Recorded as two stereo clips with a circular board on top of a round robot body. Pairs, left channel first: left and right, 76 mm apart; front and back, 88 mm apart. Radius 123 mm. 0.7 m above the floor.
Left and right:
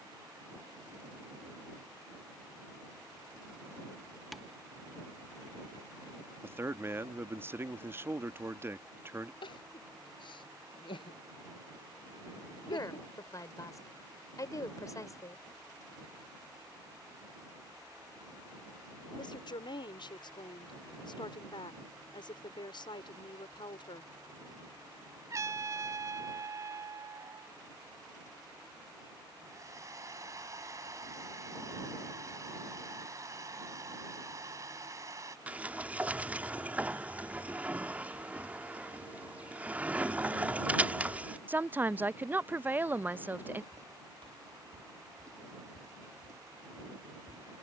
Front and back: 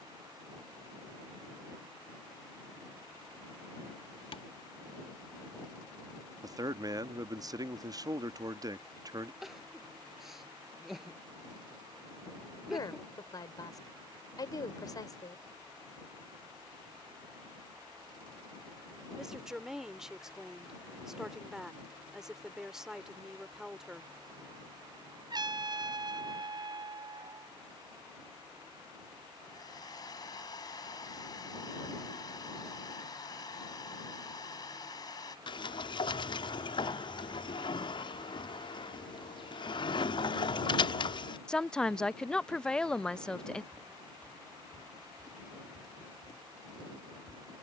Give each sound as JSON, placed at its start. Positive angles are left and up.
{"t": 4.3, "sound": "tapping", "azimuth_deg": 0}
{"t": 6.4, "sound": "a man speaking", "azimuth_deg": -145}
{"t": 9.4, "sound": "crying", "azimuth_deg": 95}
{"t": 12.7, "sound": "a woman speaking", "azimuth_deg": 45}
{"t": 19.2, "sound": "a woman speaking", "azimuth_deg": 95}
{"t": 25.3, "sound": "a trumpet", "azimuth_deg": -140}
{"t": 29.4, "sound": "a hair dryer", "azimuth_deg": -45}
{"t": 35.5, "sound": "a sliding door", "azimuth_deg": -20}
{"t": 41.5, "sound": "a woman speaking", "azimuth_deg": -70}
{"t": 43.7, "sound": "footsteps", "azimuth_deg": -100}